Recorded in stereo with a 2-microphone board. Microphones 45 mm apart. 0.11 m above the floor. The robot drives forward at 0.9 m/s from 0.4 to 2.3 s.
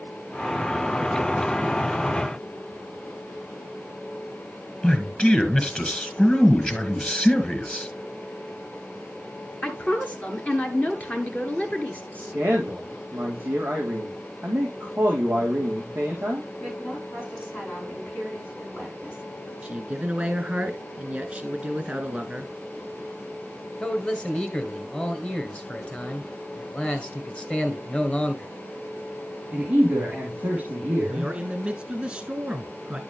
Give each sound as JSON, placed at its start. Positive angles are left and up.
{"t": 4.8, "sound": "a man speaking", "side_deg": 30, "distance_m": 1.5}
{"t": 9.6, "sound": "a woman speaking", "side_deg": 35, "distance_m": 1.5}
{"t": 12.1, "sound": "a man speaking", "side_deg": -45, "distance_m": 4.5}
{"t": 16.6, "sound": "a woman speaking", "side_deg": 60, "distance_m": 6.5}
{"t": 19.6, "sound": "a man speaking", "side_deg": -25, "distance_m": 1.7}
{"t": 23.8, "sound": "a man speaking", "side_deg": 25, "distance_m": 1.2}
{"t": 29.5, "sound": "a man speaking", "side_deg": -30, "distance_m": 3.5}
{"t": 31.1, "sound": "a man speaking", "side_deg": -20, "distance_m": 1.1}